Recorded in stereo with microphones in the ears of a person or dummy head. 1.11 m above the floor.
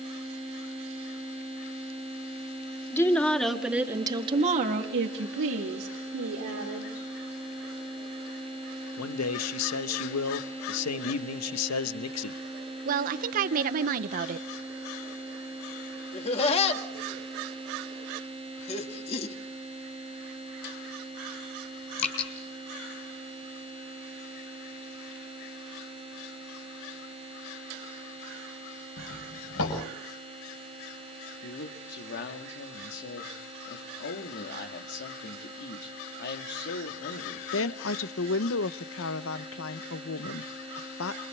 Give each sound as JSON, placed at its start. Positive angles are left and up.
{"t": 2.9, "sound": "a woman speaking", "side_deg": 15, "distance_m": 3.0}
{"t": 9.0, "sound": "a man speaking", "side_deg": 80, "distance_m": 1.1}
{"t": 12.8, "sound": "a woman speaking", "side_deg": -45, "distance_m": 0.8}
{"t": 16.1, "sound": "laughter", "side_deg": 35, "distance_m": 2.5}
{"t": 22.0, "sound": "dripping", "side_deg": 60, "distance_m": 5.0}
{"t": 29.0, "sound": "a doorbell", "side_deg": 80, "distance_m": 8.0}
{"t": 31.4, "sound": "a man speaking", "side_deg": 55, "distance_m": 2.5}
{"t": 37.5, "sound": "a woman speaking", "side_deg": 65, "distance_m": 0.9}